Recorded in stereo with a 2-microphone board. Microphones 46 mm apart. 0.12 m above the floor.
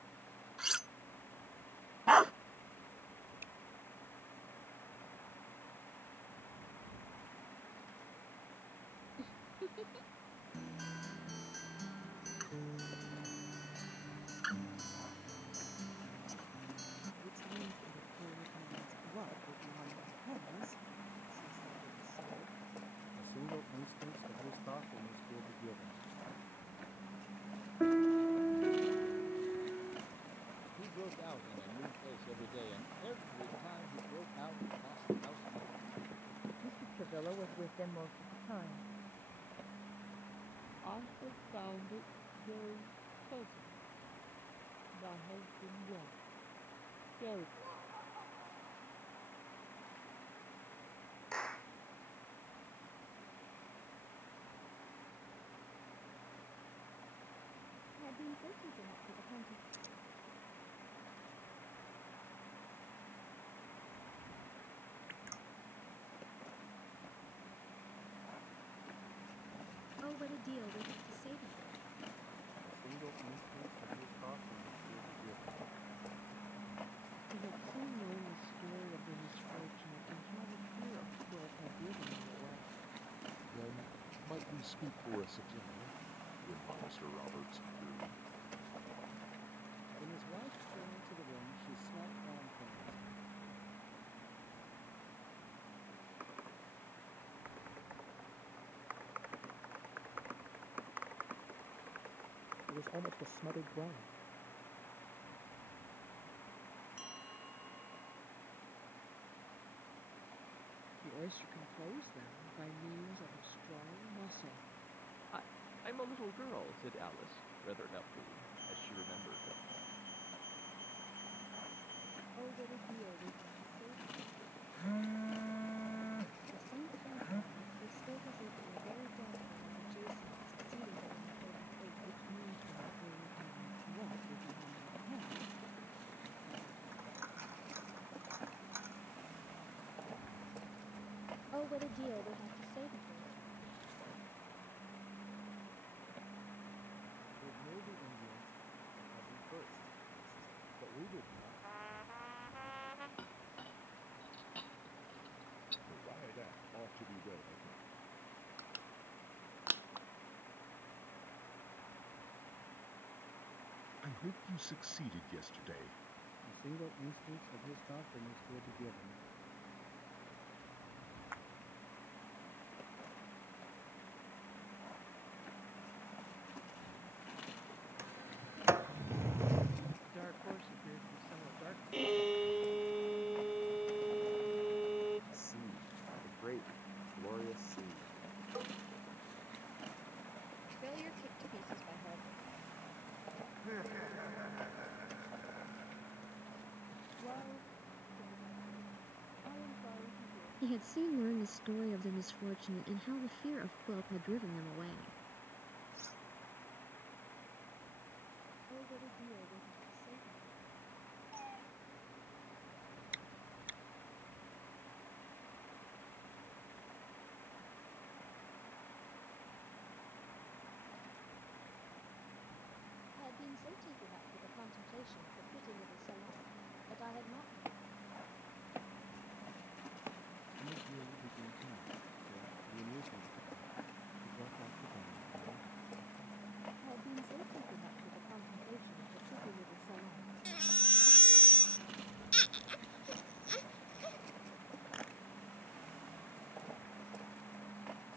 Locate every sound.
0.6 s cutlery clinking: 15° right (ahead or behind)
2.1 s a dog barking: 25° right (ahead or behind)
3.4 s chewing: 60° right (ahead or behind)
9.2 s a giggle: 20° right (ahead or behind)
10.5 s a guitar: centre (ahead or behind)
17.2 s a woman speaking: 75° right (ahead or behind)
23.2 s a man speaking: 50° left (ahead or behind)
27.8 s a piano: 5° right (ahead or behind)
30.8 s a man speaking: 30° left (ahead or behind)
34.6 s running footsteps: 65° right (ahead or behind); by 36.5 s 55° right (ahead or behind)
36.6 s a woman speaking: 15° left (ahead or behind)
40.8 s a woman speaking: 45° left (ahead or behind)
47.6 s laughter: 55° right (ahead or behind)
51.3 s a clap: 20° left (ahead or behind)
58.0 s a woman speaking: 40° left (ahead or behind)
59.7 s scissors: 60° right (ahead or behind)
65.1 s dripping: 80° right
70.0 s a woman speaking: 5° left (ahead or behind)
72.6 s a man speaking: 75° right (ahead or behind)
77.3 s a woman speaking: 35° right (ahead or behind)
83.5 s a man speaking: 5° right (ahead or behind)
90.0 s a man speaking: 15° right (ahead or behind)
96.2 s typing on a keyboard: 40° right (ahead or behind)
102.7 s a man speaking: 65° right (ahead or behind)
107.0 s a bell: 20° right (ahead or behind)
111.0 s a woman speaking: 45° right (ahead or behind)
115.3 s a man speaking: 35° left (ahead or behind)
118.6 s a fire alarm: 70° right (ahead or behind)
122.4 s a woman speaking: 80° right
124.7 s a phone buzzing: 60° left (ahead or behind)
126.4 s a woman speaking: 5° left (ahead or behind)
132.0 s a woman speaking: 35° right (ahead or behind)
136.9 s a dropped coin: 65° right (ahead or behind)
141.5 s a woman speaking: 10° left (ahead or behind)
147.4 s a man speaking: 75° right (ahead or behind)
151.6 s a trumpet: 10° right (ahead or behind)
153.2 s a clink: 35° left (ahead or behind)
155.9 s a man speaking: 55° left (ahead or behind)
158.6 s crushing: 60° right (ahead or behind)
164.0 s a man speaking: 20° right (ahead or behind)
166.5 s a man speaking: 40° left (ahead or behind)
171.3 s a clap: 60° right (ahead or behind)
178.0 s a sliding door: 85° right
180.1 s a woman speaking: 20° right (ahead or behind)
181.9 s a violin: 15° right (ahead or behind)
185.3 s a man speaking: 70° left (ahead or behind)
188.6 s a bell: 70° right (ahead or behind)
190.8 s a woman speaking: 20° right (ahead or behind)
193.5 s laughter: 75° right (ahead or behind)
197.2 s a woman speaking: 65° left (ahead or behind)
200.6 s a woman speaking: 5° right (ahead or behind)
205.9 s cutlery clinking: 75° right (ahead or behind)
208.7 s a woman speaking: 10° left (ahead or behind)
211.3 s a cat meowing: 65° right (ahead or behind)
213.1 s chewing: 45° right (ahead or behind)
223.2 s a woman speaking: 5° left (ahead or behind)
227.7 s an alarm: 80° right
230.6 s a man speaking: 20° left (ahead or behind)
236.8 s a woman speaking: 70° right (ahead or behind)
240.4 s a baby crying: 30° left (ahead or behind)
244.9 s a camera shutter: 25° left (ahead or behind)